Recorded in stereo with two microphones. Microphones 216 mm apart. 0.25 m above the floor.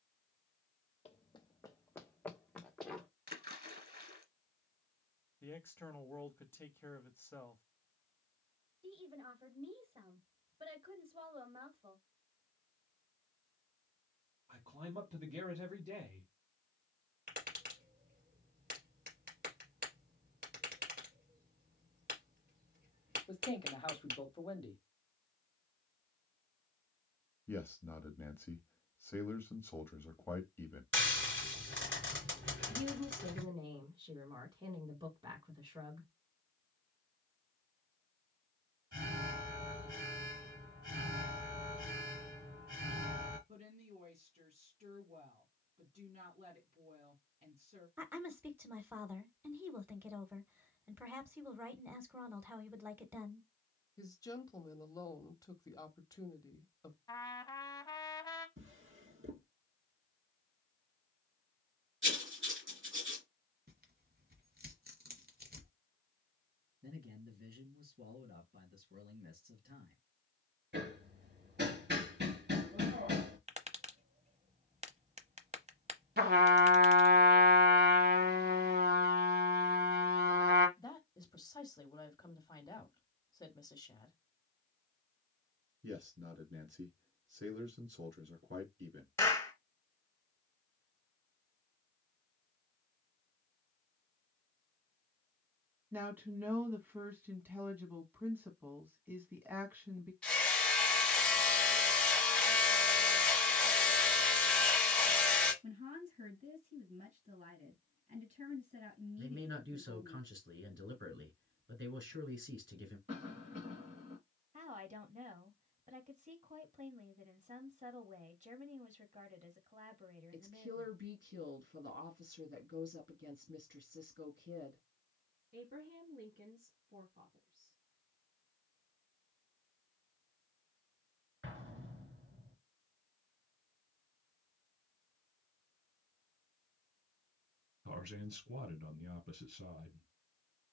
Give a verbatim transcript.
The external world could take care of itself. He even offered me some, but I couldn't swallow a mouthful. I climb up to the garret every day. With Tink in the house we built for Wendy. Yes, nodded Nancy. Sailors and soldiers are quite even. You've mistaken the name, she remarked, handing the book back with a shrug. Put in the oysters, stir well, but do not let it boil, and serve. I, I must speak to my father, and he will think it over, and perhaps he will write and ask Ronald how he would like it done. His gentleman alone took the opportunity of... Then again the vision was swallowed up by the swirling mists of time. That is precisely what I have come to find out, said Missus Shadd. Yes, nodded Nancy. Sailors and soldiers are quite even. Now, to know the first intelligible principles is the action be- When Hans heard this, he was much delighted, and determined to set out immediately. They may not do so consciously and deliberately, but they will surely cease to give him... How, I don't know, but I could see quite plainly that in some subtle way Germany was regarded as a collaborator in the movement. It's kill or be killed for the officer that goes up against Mister Cisco Kid. Abraham Lincoln's forefathers. Tarzan squatted on the opposite side.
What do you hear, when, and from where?
1.1 s running footsteps: 30° left (ahead or behind), 0.6 m; by 3.1 s centre (ahead or behind), 1.9 m
3.3 s a splash: 50° right (ahead or behind), 1.1 m
5.4 s a man speaking: 10° left (ahead or behind), 1.0 m
8.8 s a woman speaking: 25° right (ahead or behind), 1.3 m
14.5 s a man speaking: 35° right (ahead or behind), 1.6 m
17.3 s tapping: 50° right (ahead or behind), 2.5 m
23.3 s a man speaking: 25° left (ahead or behind), 1.2 m
27.5 s a man speaking: 10° left (ahead or behind), 1.0 m
30.9 s frying: 70° right (ahead or behind), 3 m
32.7 s a woman speaking: 25° right (ahead or behind), 2.5 m
38.9 s an alarm: 60° right (ahead or behind), 2 m
43.5 s a woman speaking: 40° right (ahead or behind), 2.5 m
48.0 s a woman speaking: 10° right (ahead or behind), 1.0 m
54.0 s a woman speaking: 20° left (ahead or behind), 0.9 m
57.1 s a trumpet: 20° left (ahead or behind), 0.8 m
58.6 s a drawer: 75° right (ahead or behind), 2.5 m
62.0 s writing: 70° right (ahead or behind), 3 m
63.7 s tearing paper: 50° right (ahead or behind), 1.2 m
66.8 s a man speaking: 50° right (ahead or behind), 3 m
70.7 s hammering: 55° right (ahead or behind), 3 m
73.5 s tapping: 30° right (ahead or behind), 0.7 m
76.2 s a trumpet: 50° right (ahead or behind), 1.1 m
80.8 s a woman speaking: 20° left (ahead or behind), 1.5 m
85.8 s a man speaking: 65° right (ahead or behind), 2 m
89.2 s a clap: 10° left (ahead or behind), 2 m
95.9 s a woman speaking: 10° right (ahead or behind), 1.7 m
100.2 s hammering: 5° left (ahead or behind), 1.7 m
105.6 s a woman speaking: 40° right (ahead or behind), 2.5 m
109.2 s a man speaking: 65° right (ahead or behind), 3 m
113.1 s a cough: 35° right (ahead or behind), 2 m
114.5 s a woman speaking: 35° right (ahead or behind), 1.4 m
120.3 s a woman speaking: 65° right (ahead or behind), 2.5 m
125.5 s a woman speaking: 45° right (ahead or behind), 1.7 m
131.4 s an explosion: 65° right (ahead or behind), 1.8 m
137.8 s a man speaking: 55° right (ahead or behind), 2 m